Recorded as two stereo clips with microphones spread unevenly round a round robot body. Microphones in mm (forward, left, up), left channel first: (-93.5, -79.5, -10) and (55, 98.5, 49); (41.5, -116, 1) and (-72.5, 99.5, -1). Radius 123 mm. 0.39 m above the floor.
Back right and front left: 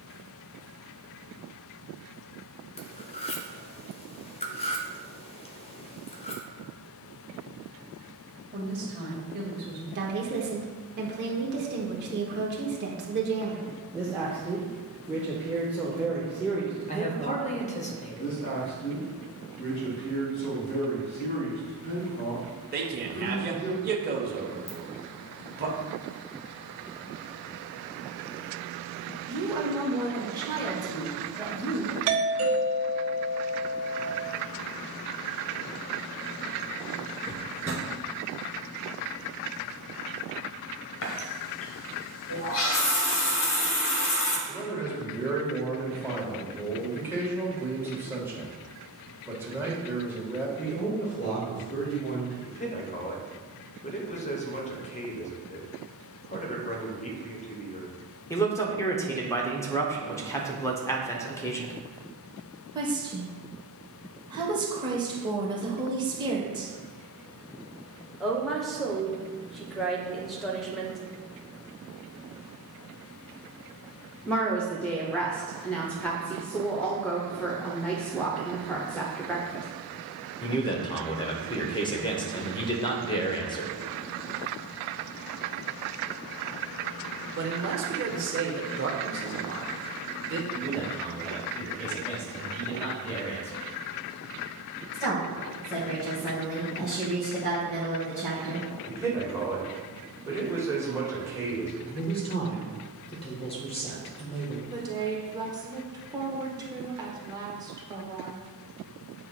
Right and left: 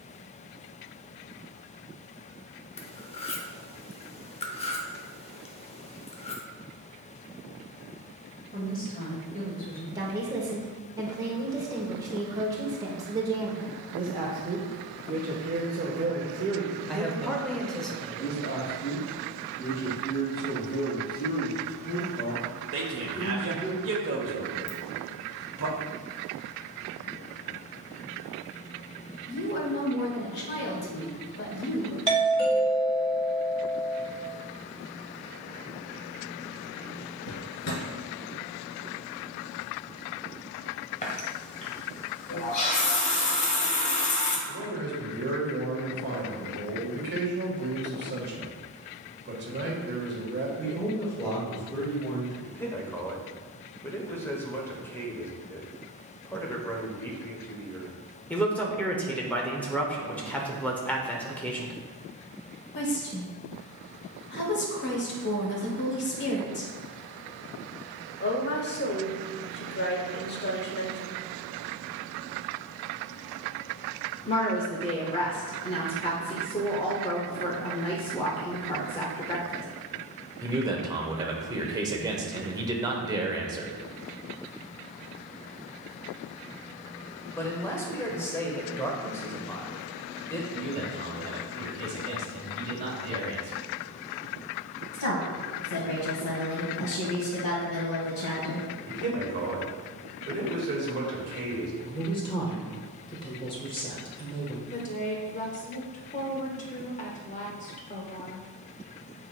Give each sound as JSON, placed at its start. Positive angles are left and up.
{"t": 2.8, "sound": "cutlery clinking", "azimuth_deg": -115, "distance_m": 0.7}
{"t": 8.5, "sound": "a woman speaking", "azimuth_deg": -5, "distance_m": 1.9}
{"t": 9.9, "sound": "a woman speaking", "azimuth_deg": 60, "distance_m": 1.0}
{"t": 13.9, "sound": "a man speaking", "azimuth_deg": 150, "distance_m": 1.0}
{"t": 16.9, "sound": "a man speaking", "azimuth_deg": -150, "distance_m": 1.0}
{"t": 18.2, "sound": "a man speaking", "azimuth_deg": -110, "distance_m": 2.5}
{"t": 22.7, "sound": "a man speaking", "azimuth_deg": 105, "distance_m": 1.2}
{"t": 24.7, "sound": "a ringtone", "azimuth_deg": -130, "distance_m": 1.6}
{"t": 29.3, "sound": "a woman speaking", "azimuth_deg": -30, "distance_m": 1.3}
{"t": 32.1, "sound": "a doorbell", "azimuth_deg": 25, "distance_m": 2.0}
{"t": 37.3, "sound": "a drawer", "azimuth_deg": -30, "distance_m": 1.5}
{"t": 41.0, "sound": "a running tap", "azimuth_deg": -125, "distance_m": 1.0}
{"t": 44.5, "sound": "a man speaking", "azimuth_deg": 140, "distance_m": 1.5}
{"t": 50.6, "sound": "a man speaking", "azimuth_deg": -130, "distance_m": 1.7}
{"t": 52.4, "sound": "a man speaking", "azimuth_deg": -140, "distance_m": 1.1}
{"t": 58.3, "sound": "a man speaking", "azimuth_deg": -140, "distance_m": 0.9}
{"t": 62.8, "sound": "a woman speaking", "azimuth_deg": -30, "distance_m": 1.4}
{"t": 68.2, "sound": "a woman speaking", "azimuth_deg": -55, "distance_m": 1.1}
{"t": 74.2, "sound": "a woman speaking", "azimuth_deg": -90, "distance_m": 0.8}
{"t": 80.4, "sound": "a man speaking", "azimuth_deg": -175, "distance_m": 1.0}
{"t": 87.4, "sound": "a man speaking", "azimuth_deg": 15, "distance_m": 1.1}
{"t": 90.5, "sound": "a man speaking", "azimuth_deg": 160, "distance_m": 2.5}
{"t": 94.9, "sound": "a woman speaking", "azimuth_deg": -60, "distance_m": 2.0}
{"t": 98.9, "sound": "a man speaking", "azimuth_deg": 140, "distance_m": 1.8}
{"t": 101.8, "sound": "a man speaking", "azimuth_deg": -120, "distance_m": 1.4}
{"t": 104.7, "sound": "a woman speaking", "azimuth_deg": -35, "distance_m": 1.1}